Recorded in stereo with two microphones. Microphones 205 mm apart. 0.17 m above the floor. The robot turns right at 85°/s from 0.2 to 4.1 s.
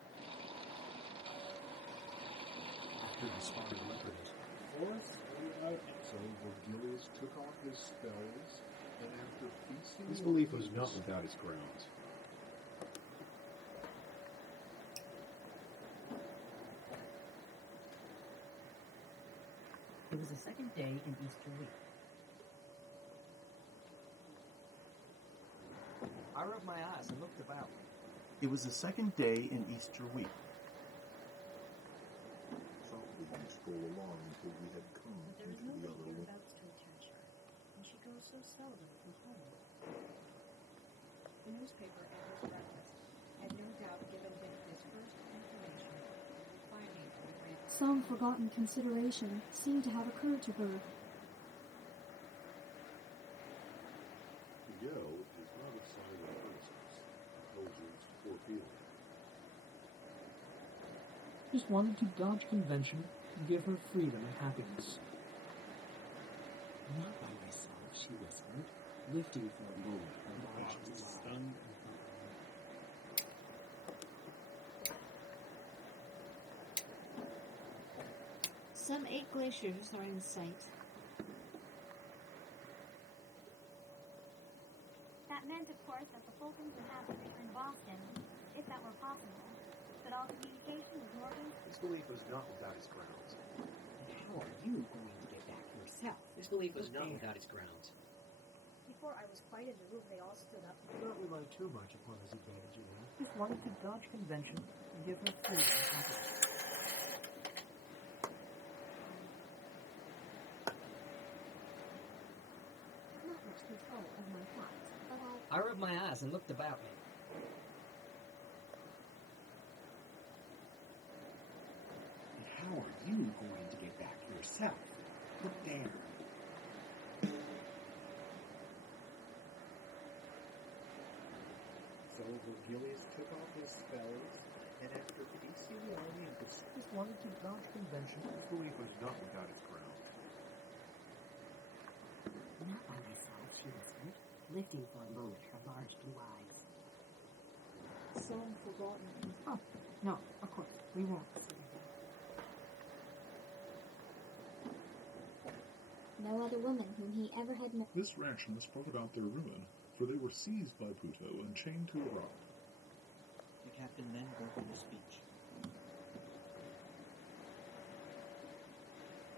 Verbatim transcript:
After the spotted leopards, Forrest went out so where Gilius took off his spells, and after feasting... His belief was not without its grounds. It was the second day in Easter week. I rubbed my eyes and looked about. It was the second day in Easter week. Softly we stroll along until we had come there into no the other room. There is nobody hereabouts to the church, and she goes so seldom from home. The newspaper enters breakfast had no doubt given him his first information of the findings of the great... Some forgotten consideration seemed to have occurred to her. To yell is not a sign of innocence, intelligence, or feeling. Just wanted to dodge convention and give her freedom and happiness. Not by myself, she whispered, lifting for a moment her large, stunned and Some eight glaciers are in sight. That meant, of course, that the Fultons would have to return Boston, if that were possible. But all communication with Morgan... His belief was not without its grounds. And how are you going to get back yourself? His belief was not without its grounds. Before I was quite in the room, they all stood up. Do not rely too much upon his advantage, Elena. Just wanted to dodge convention and give her freedom and happiness. Control of my thoughts, but I... I rubbed my eyes and looked about me. And how are you going to get back yourself? Look there. So Vergilius took off his spells, and after facing the army and just wanted to dodge convention, his belief was not without its grounds. Not by myself, she whispered, lifting for a moment her large blue eyes. Some forgotten. Oh, no, of course, we won't. No other woman whom he ever had met. This rashness brought about their ruin, for they were seized by Pluto and chained to a rock. The captain then broke into speech.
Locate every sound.
3.0 s a man speaking: 140° left, 2 m; by 4.4 s 125° right, 2 m
4.5 s a man speaking: 45° left (ahead or behind), 1.9 m
6.0 s a man speaking: 25° left (ahead or behind), 1.6 m
10.1 s a man speaking: 40° left (ahead or behind), 1.7 m
15.0 s dripping: centre (ahead or behind), 1.0 m
20.1 s a man speaking: 55° left (ahead or behind), 2.5 m
26.3 s a man speaking: 20° right (ahead or behind), 1.2 m
28.4 s a man speaking: 15° left (ahead or behind), 1.2 m
32.8 s a man speaking: 20° right (ahead or behind), 1.6 m
35.3 s a woman speaking: 40° right (ahead or behind), 1.8 m
41.5 s a woman speaking: 40° right (ahead or behind), 1.9 m
47.7 s a woman speaking: 25° right (ahead or behind), 1.5 m
54.7 s a man speaking: 45° left (ahead or behind), 2.5 m
61.5 s a man speaking: 25° right (ahead or behind), 1.3 m
66.9 s a woman speaking: 30° right (ahead or behind), 1.3 m
70.4 s a man speaking: 55° left (ahead or behind), 2.5 m
73.2 s scissors: 25° right (ahead or behind), 1.8 m
78.8 s a woman speaking: 35° left (ahead or behind), 1.8 m
85.3 s a woman speaking: 10° right (ahead or behind), 1.0 m
91.7 s a man speaking: 20° right (ahead or behind), 1.8 m
94.0 s a woman speaking: 40° left (ahead or behind), 2.5 m
96.4 s a man speaking: 45° left (ahead or behind), 2.5 m
98.9 s a woman speaking: 15° left (ahead or behind), 1.9 m
100.8 s a man speaking: 25° left (ahead or behind), 1.8 m
103.2 s a man speaking: 10° right (ahead or behind), 1.2 m
105.3 s a camera shutter: 55° left (ahead or behind), 2.5 m
108.2 s chopping: 15° right (ahead or behind), 0.6 m
113.1 s a woman speaking: 20° right (ahead or behind), 1.2 m
115.5 s a man speaking: 35° left (ahead or behind), 2 m
122.4 s a woman speaking: 45° left (ahead or behind), 2 m
127.2 s a snare drum: 60° right (ahead or behind), 0.7 m
132.1 s a man speaking: 45° left (ahead or behind), 2.5 m
136.8 s a man speaking: 20° right (ahead or behind), 1.1 m
138.3 s a man speaking: 10° right (ahead or behind), 1.2 m
142.6 s a woman speaking: 10° right (ahead or behind), 1.6 m
148.1 s a woman speaking: 45° left (ahead or behind), 2.5 m
149.5 s a woman speaking: 5° right (ahead or behind), 1.6 m
156.2 s a woman speaking: 20° right (ahead or behind), 1.8 m
157.9 s a man speaking: 45° left (ahead or behind), 1.5 m
163.6 s a man speaking: 40° left (ahead or behind), 2.5 m